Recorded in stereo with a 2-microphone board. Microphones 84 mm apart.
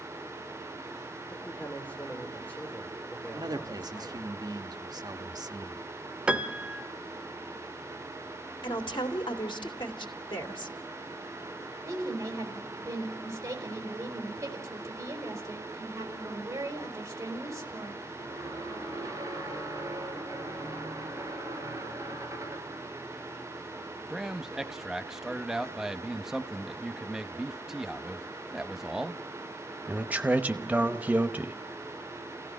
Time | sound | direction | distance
1.3 | a man speaking | 25° left (ahead or behind) | 2.5 m
3.3 | a man speaking | 50° right (ahead or behind) | 0.9 m
6.3 | a piano | 15° right (ahead or behind) | 0.8 m
8.6 | a woman speaking | 75° left (ahead or behind) | 2.5 m
11.8 | a woman speaking | 35° right (ahead or behind) | 4 m
18.2 | a squeak | 40° right (ahead or behind) | 2 m
24.1 | a man speaking | 5° right (ahead or behind) | 0.8 m
29.9 | a man speaking | 20° right (ahead or behind) | 0.8 m